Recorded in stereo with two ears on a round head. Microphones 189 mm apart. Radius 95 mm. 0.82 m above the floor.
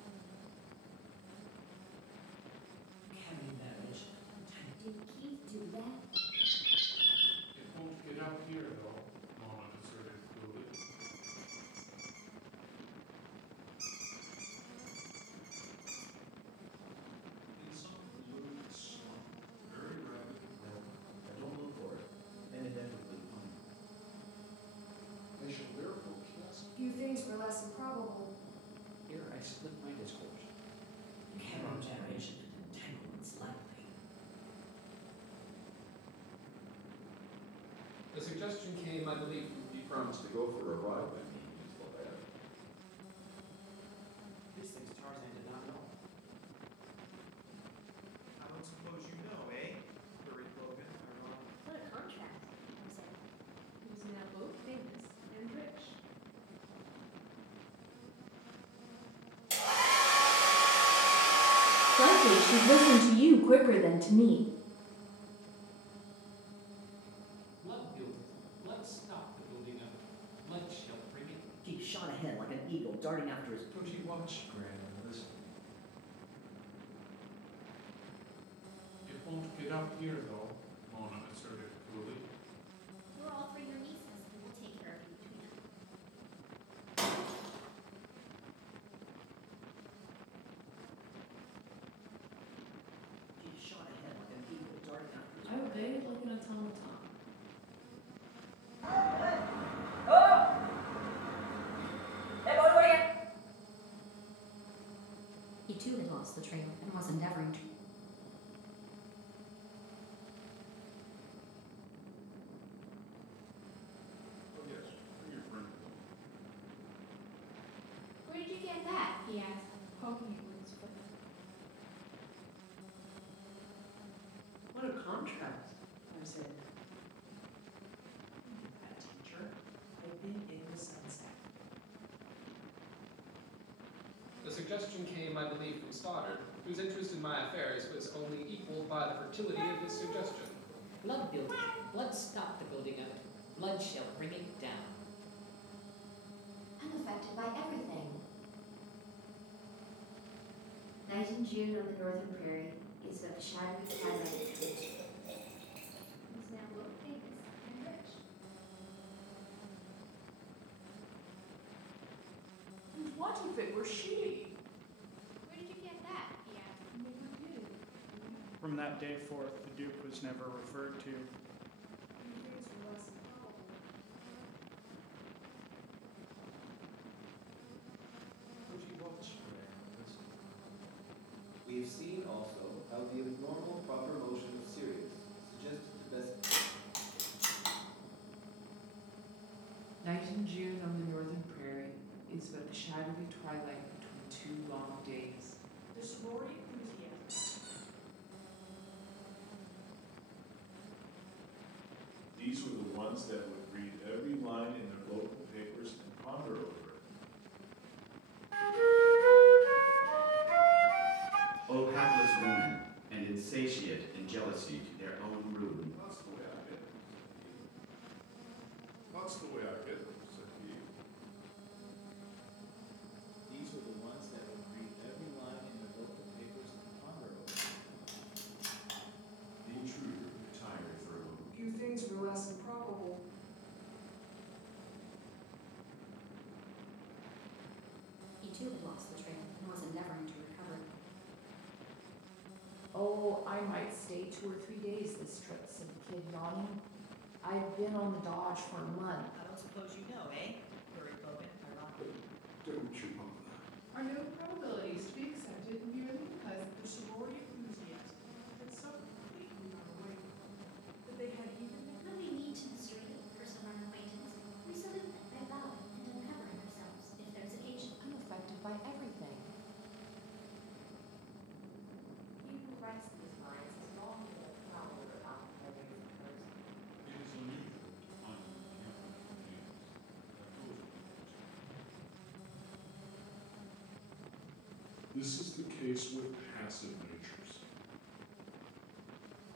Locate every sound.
3.0 s a man speaking: 65° left (ahead or behind), 2.5 m
4.8 s a woman speaking: 10° right (ahead or behind), 1.8 m
6.1 s a bird: 15° left (ahead or behind), 1.0 m
7.5 s a man speaking: 40° left (ahead or behind), 1.9 m
10.7 s a squeak: 45° right (ahead or behind), 1.7 m
17.6 s a man speaking: 40° right (ahead or behind), 1.5 m
20.6 s a man speaking: 10° right (ahead or behind), 1.4 m
25.4 s a man speaking: 50° left (ahead or behind), 1.4 m
26.8 s a woman speaking: 25° right (ahead or behind), 2 m
29.1 s a man speaking: 10° right (ahead or behind), 0.9 m
31.3 s a man speaking: 30° left (ahead or behind), 1.9 m
38.1 s a man speaking: 60° left (ahead or behind), 1.8 m
39.7 s a man speaking: 20° right (ahead or behind), 1.8 m
44.5 s a man speaking: 25° left (ahead or behind), 1.2 m
48.4 s a man speaking: 50° left (ahead or behind), 0.6 m
51.7 s a woman speaking: 20° right (ahead or behind), 1.1 m
53.8 s a woman speaking: 35° right (ahead or behind), 0.6 m
59.5 s a hair dryer: 25° left (ahead or behind), 2.5 m
62.0 s a woman speaking: 25° left (ahead or behind), 0.6 m
67.6 s a man speaking: 55° right (ahead or behind), 2.0 m
71.6 s a man speaking: 10° left (ahead or behind), 0.6 m
73.7 s a man speaking: 5° left (ahead or behind), 1.3 m
79.1 s a man speaking: centre (ahead or behind), 1.5 m
83.2 s a woman speaking: 25° right (ahead or behind), 0.7 m
87.0 s breaking glass: 5° left (ahead or behind), 0.7 m
93.4 s a man speaking: 10° right (ahead or behind), 1.7 m
95.5 s a woman speaking: 35° left (ahead or behind), 1.2 m
98.8 s a shout: 15° right (ahead or behind), 1.0 m
105.7 s a woman speaking: 45° left (ahead or behind), 0.5 m
114.5 s a man speaking: 35° right (ahead or behind), 1.0 m
118.3 s a woman speaking: 20° left (ahead or behind), 0.9 m
124.7 s a woman speaking: 60° left (ahead or behind), 1.1 m
128.4 s a woman speaking: 65° left (ahead or behind), 2.0 m
134.4 s a man speaking: 10° left (ahead or behind), 1.9 m
139.6 s a cat meowing: 15° left (ahead or behind), 0.7 m
141.0 s a man speaking: 35° left (ahead or behind), 0.9 m
146.8 s a woman speaking: 30° left (ahead or behind), 1.9 m
151.1 s a woman speaking: 50° left (ahead or behind), 1.3 m
153.8 s a splash: 40° right (ahead or behind), 1.8 m
156.3 s a woman speaking: 20° left (ahead or behind), 1.0 m
162.9 s a woman speaking: 15° right (ahead or behind), 0.8 m
165.5 s a woman speaking: centre (ahead or behind), 0.7 m
166.9 s a woman speaking: 40° right (ahead or behind), 0.6 m
168.6 s a man speaking: centre (ahead or behind), 0.5 m
172.2 s a woman speaking: 20° left (ahead or behind), 1.1 m
178.7 s a man speaking: 20° right (ahead or behind), 0.8 m
181.7 s a man speaking: 30° right (ahead or behind), 1.7 m
186.4 s a camera shutter: 25° left (ahead or behind), 0.7 m
190.0 s a woman speaking: 35° right (ahead or behind), 0.7 m
195.9 s a woman speaking: 20° right (ahead or behind), 2 m
197.3 s a squeak: 30° left (ahead or behind), 2 m
202.4 s a man speaking: 5° right (ahead or behind), 1.7 m
208.5 s a flute: 65° right (ahead or behind), 0.5 m
211.7 s a man speaking: 5° right (ahead or behind), 1.7 m
215.9 s a man speaking: 55° left (ahead or behind), 1.3 m
219.1 s a man speaking: 40° right (ahead or behind), 0.9 m
223.5 s a man speaking: 25° left (ahead or behind), 0.5 m
227.5 s a camera shutter: 60° left (ahead or behind), 1.0 m
229.6 s a man speaking: 35° left (ahead or behind), 1.4 m
231.5 s a woman speaking: 65° left (ahead or behind), 2.0 m
238.4 s a woman speaking: 25° right (ahead or behind), 1.2 m
242.9 s a woman speaking: 10° left (ahead or behind), 0.7 m
249.4 s a man speaking: 30° left (ahead or behind), 0.7 m
252.0 s a man speaking: 10° left (ahead or behind), 0.9 m
253.9 s a woman speaking: 35° left (ahead or behind), 1.7 m
256.8 s a woman speaking: 10° left (ahead or behind), 1.2 m
262.0 s a woman speaking: 40° left (ahead or behind), 2 m
268.0 s a woman speaking: 15° right (ahead or behind), 0.5 m
272.4 s a woman speaking: 40° left (ahead or behind), 1.7 m
277.1 s a man speaking: 25° right (ahead or behind), 1.0 m
281.6 s tapping: 15° right (ahead or behind), 1.5 m
285.1 s a man speaking: 45° left (ahead or behind), 1.1 m